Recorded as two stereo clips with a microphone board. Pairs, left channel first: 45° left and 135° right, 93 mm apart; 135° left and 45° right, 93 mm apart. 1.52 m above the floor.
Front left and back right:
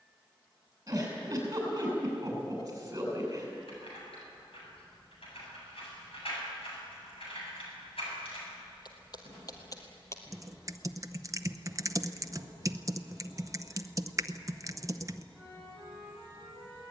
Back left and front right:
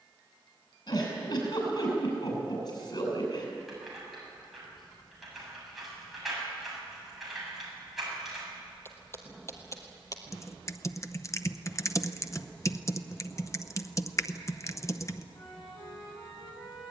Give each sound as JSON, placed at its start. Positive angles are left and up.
{"t": 0.9, "sound": "a giggle", "azimuth_deg": 170, "distance_m": 6.0}
{"t": 3.7, "sound": "keys jangling", "azimuth_deg": 45, "distance_m": 7.5}
{"t": 8.8, "sound": "footsteps", "azimuth_deg": 70, "distance_m": 3.0}
{"t": 10.3, "sound": "typing on a keyboard", "azimuth_deg": 180, "distance_m": 0.7}
{"t": 15.3, "sound": "a flute", "azimuth_deg": 105, "distance_m": 8.0}